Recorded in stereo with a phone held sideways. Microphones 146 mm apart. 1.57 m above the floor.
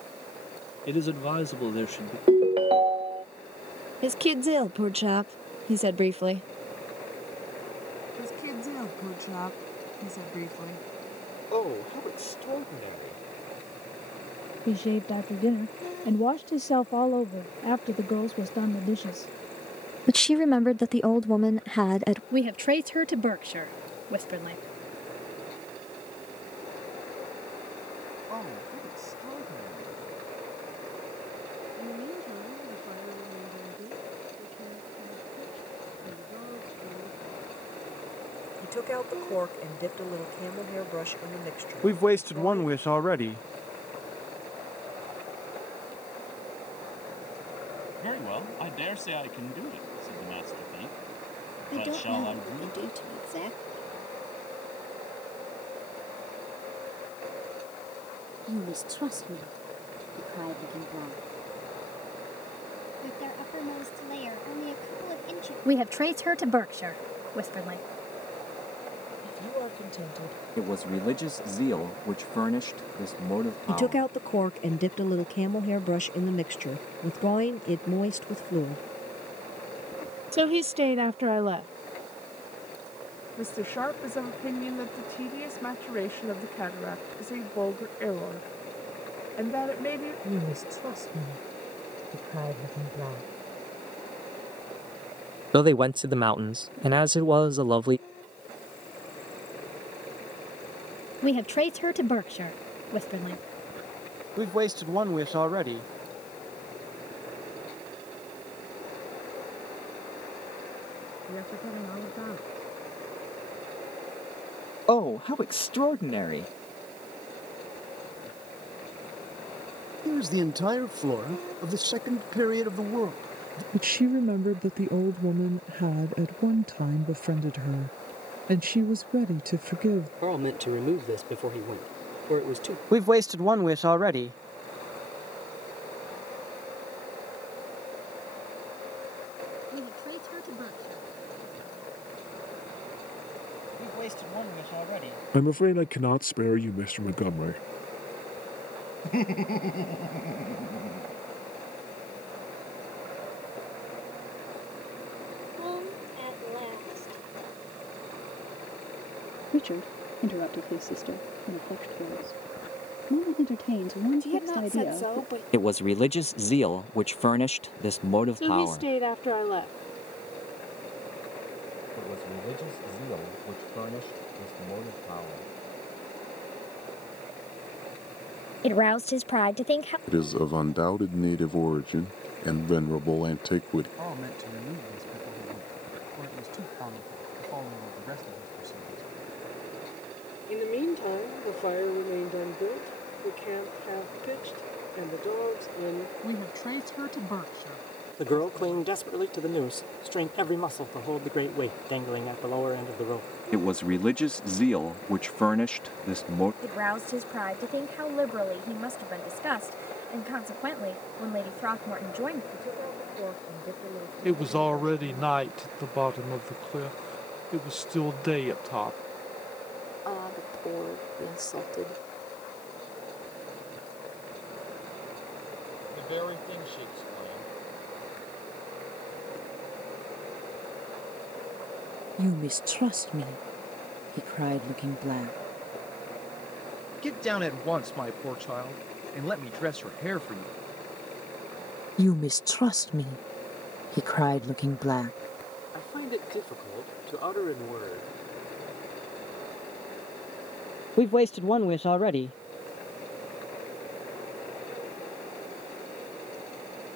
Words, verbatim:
It is advisable there should be... His kid's ill, poor chap, he said briefly. His kid's ill, poor chap, he said briefly. Oh, how extraordinary. He shaved after dinner and washed himself all over after the girls was done the dishes. But she remembered that the old woman had at... We have traced her to Berkshire, whispered Link. Oh, how extraordinary. In the meantime, the fire remained empty. He took out the cork and dipped a little camel hair brush in the mixture. We've wasted one wish already. Very well, I dare say I can do it, said the Master Thief. I but don't shall know I what you do to me exactly. You must trust me, he cried, looking blank. With their uppermost layer only a couple of inches... We have traced her to Berkshire, whispered Link. If you are contented... It was religious zeal which furnished this motive power. He took out the cork and dipped a little camel hair brush in the mixture, withdrawing it moist with fluid. So he stayed after I left. Mister Sharp is of opinion that the tedious maturation of the cataract is a vulgar error, and that it may be... You must trust me, he cried, looking blank. So they went to the mountains, and as it was a lovely... We have traced her to Berkshire, whispered Link. We've wasted one wish already. We are forgetting all about it. Oh, how extraordinary! Here's the entire flora of the second period of the world. But she remembered that the old woman had at one time befriended her, and she was ready to forgive. Carl meant to remove this before he went, for it was too... We've wasted one wish already. We have traced her to Berkshire. We've wasted one wish already. I'm afraid I cannot spare you, Mister Montgomery. Richard, interrupted his sister in a hushed voice, Mama entertains one fixed idea. So, but... It was religious zeal which furnished this motive so power. So he stayed after I left. It was religious zeal which furnished this motive power. It roused his pride to think how... It is of undoubted native origin and venerable antiquity. All meant to remove this before he went, for it was too powerful to follow with the rest of his proceedings. In the meantime, the fire remained unbuilt, the camp half-pitched, and the dogs in... We have traced her to Berkshire. The girl clung desperately to the noose, strained every muscle to hold the great weight dangling at the lower end of the rope. It was religious zeal which furnished this mo... It roused his pride to think how liberally he must have been discussed, and consequently, when Lady Throckmorton joined him... It was already night at the bottom of the cliff. It was still day at top. Ah, the poor, the insulted. The very thing, she exclaimed. You mistrust me, he cried, looking blank. Get down at once, my poor child, and let me dress your hair for you. You mistrust me, he cried, looking blank. I find it difficult to utter in words. We've wasted one wish already.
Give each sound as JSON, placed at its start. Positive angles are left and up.
{"t": 0.9, "sound": "a man speaking", "side_deg": 50}
{"t": 2.3, "sound": "a ringtone", "side_deg": -40}
{"t": 4.0, "sound": "a woman speaking", "side_deg": -45}
{"t": 8.2, "sound": "a woman speaking", "side_deg": 20}
{"t": 11.5, "sound": "a man speaking", "side_deg": 45}
{"t": 14.7, "sound": "a woman speaking", "side_deg": 50}
{"t": 20.1, "sound": "a woman speaking", "side_deg": 5}
{"t": 22.3, "sound": "a woman speaking", "side_deg": -70}
{"t": 28.3, "sound": "a man speaking", "side_deg": -20}
{"t": 31.8, "sound": "a woman speaking", "side_deg": -40}
{"t": 38.6, "sound": "a woman speaking", "side_deg": 15}
{"t": 41.8, "sound": "a man speaking", "side_deg": 15}
{"t": 48.0, "sound": "a man speaking", "side_deg": 55}
{"t": 51.7, "sound": "a woman speaking", "side_deg": 60}
{"t": 58.5, "sound": "a woman speaking", "side_deg": -30}
{"t": 63.0, "sound": "a woman speaking", "side_deg": 55}
{"t": 65.7, "sound": "a woman speaking", "side_deg": -20}
{"t": 69.2, "sound": "a woman speaking", "side_deg": 45}
{"t": 70.6, "sound": "a man speaking", "side_deg": 30}
{"t": 73.7, "sound": "a woman speaking", "side_deg": 55}
{"t": 80.3, "sound": "a woman speaking", "side_deg": -45}
{"t": 83.4, "sound": "a woman speaking", "side_deg": 15}
{"t": 90.2, "sound": "a woman speaking", "side_deg": -20}
{"t": 95.5, "sound": "a man speaking", "side_deg": -35}
{"t": 101.2, "sound": "a woman speaking", "side_deg": 50}
{"t": 104.4, "sound": "a man speaking", "side_deg": -30}
{"t": 111.3, "sound": "a woman speaking", "side_deg": 25}
{"t": 114.9, "sound": "a man speaking", "side_deg": 40}
{"t": 120.0, "sound": "a man speaking", "side_deg": -30}
{"t": 123.7, "sound": "a woman speaking", "side_deg": -80}
{"t": 130.2, "sound": "a man speaking", "side_deg": -55}
{"t": 132.9, "sound": "a man speaking", "side_deg": -25}
{"t": 139.7, "sound": "a woman speaking", "side_deg": -25}
{"t": 143.8, "sound": "a man speaking", "side_deg": 60}
{"t": 145.3, "sound": "a man speaking", "side_deg": 70}
{"t": 149.0, "sound": "laughter", "side_deg": 85}
{"t": 155.6, "sound": "a woman speaking", "side_deg": -45}
{"t": 159.5, "sound": "a woman speaking", "side_deg": 80}
{"t": 164.2, "sound": "a woman speaking", "side_deg": 60}
{"t": 165.5, "sound": "a man speaking", "side_deg": 45}
{"t": 168.4, "sound": "a woman speaking", "side_deg": 45}
{"t": 172.0, "sound": "a man speaking", "side_deg": 35}
{"t": 178.6, "sound": "a woman speaking", "side_deg": 45}
{"t": 180.1, "sound": "a man speaking", "side_deg": 35}
{"t": 184.0, "sound": "a man speaking", "side_deg": -25}
{"t": 190.5, "sound": "a woman speaking", "side_deg": 60}
{"t": 196.2, "sound": "a woman speaking", "side_deg": 25}
{"t": 198.2, "sound": "a man speaking", "side_deg": 35}
{"t": 203.5, "sound": "a man speaking", "side_deg": 10}
{"t": 206.6, "sound": "a woman speaking", "side_deg": -15}
{"t": 212.5, "sound": "a woman speaking", "side_deg": -30}
{"t": 214.2, "sound": "a man speaking", "side_deg": -5}
{"t": 220.1, "sound": "a woman speaking", "side_deg": 30}
{"t": 225.9, "sound": "a woman speaking", "side_deg": 40}
{"t": 232.2, "sound": "a woman speaking", "side_deg": -75}
{"t": 237.0, "sound": "a man speaking", "side_deg": 5}
{"t": 242.0, "sound": "a woman speaking", "side_deg": 25}
{"t": 245.7, "sound": "a man speaking", "side_deg": 35}
{"t": 251.0, "sound": "a man speaking", "side_deg": 45}